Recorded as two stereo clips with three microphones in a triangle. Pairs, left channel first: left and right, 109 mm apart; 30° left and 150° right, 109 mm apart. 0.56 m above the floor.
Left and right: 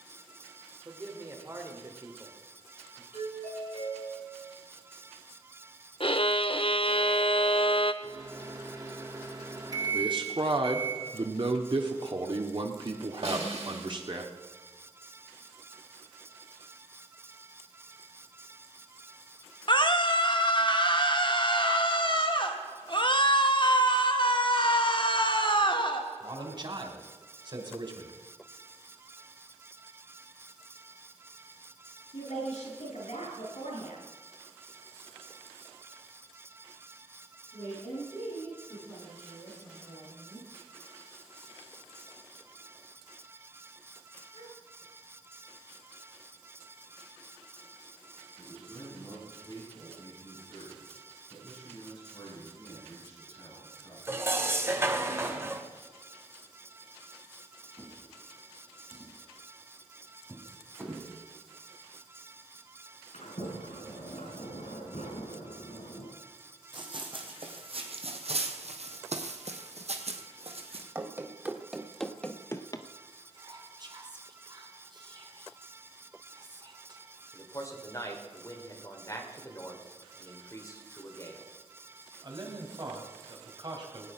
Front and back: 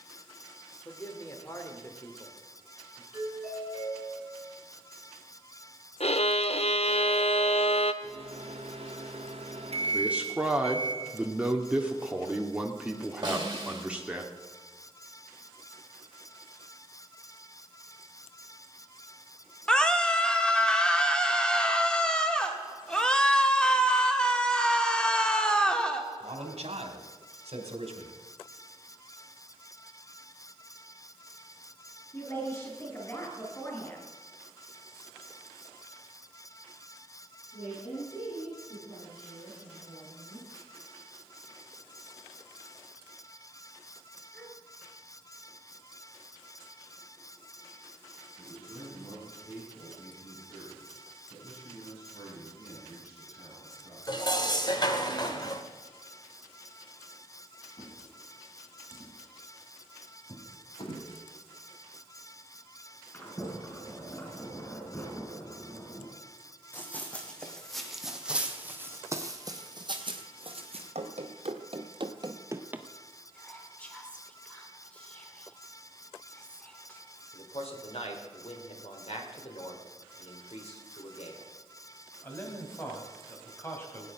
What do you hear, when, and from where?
0.8 s a man speaking: 30° right, 1.7 m
3.1 s a doorbell: 60° left, 5.5 m
6.0 s a violin: 55° left, 0.5 m
8.0 s a microwave: 145° right, 1.3 m
9.9 s a man speaking: 75° right, 1.2 m
13.2 s a snare drum: 105° right, 3 m
19.7 s a scream: 110° left, 1.4 m
26.2 s a man speaking: 135° right, 2.5 m
32.1 s a woman speaking: 95° left, 5 m
37.5 s a woman speaking: 25° left, 8 m
44.3 s a gasp: 100° left, 3 m
48.4 s a man speaking: 40° left, 5 m
54.1 s dishes clattering: 20° right, 1.3 m
57.8 s a drawer: 15° right, 2.5 m
63.1 s a sliding door: 95° left, 5 m
66.7 s running footsteps: 45° right, 2 m; by 70.8 s 120° right, 1.8 m
71.0 s running footsteps: 160° right, 1.5 m; by 72.9 s 130° left, 0.8 m
73.3 s whispering: 50° right, 1.9 m
77.3 s a man speaking: 35° left, 2.5 m
82.2 s a man speaking: 40° right, 3 m